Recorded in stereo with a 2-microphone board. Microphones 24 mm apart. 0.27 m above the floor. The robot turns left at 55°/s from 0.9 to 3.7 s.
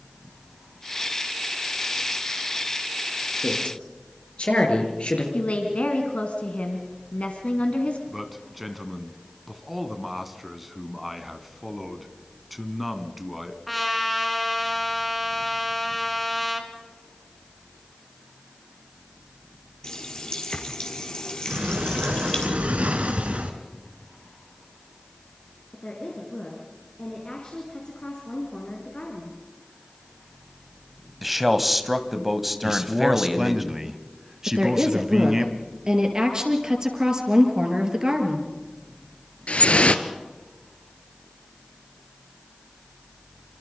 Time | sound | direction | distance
3.4 | a man speaking | 60° left (ahead or behind) | 5 m
5.3 | a woman speaking | 60° left (ahead or behind) | 2.5 m
8.1 | a man speaking | 5° right (ahead or behind) | 2.5 m
13.7 | a trumpet | centre (ahead or behind) | 3 m
19.8 | a running tap | 30° left (ahead or behind) | 3.5 m
21.5 | a sliding door | 70° right (ahead or behind) | 3 m
25.7 | a woman speaking | 40° left (ahead or behind) | 4 m
31.2 | a man speaking | 5° right (ahead or behind) | 1.8 m
32.6 | a man speaking | 20° right (ahead or behind) | 1.5 m
34.5 | a woman speaking | 30° right (ahead or behind) | 4.5 m
39.5 | dripping | 60° left (ahead or behind) | 1.5 m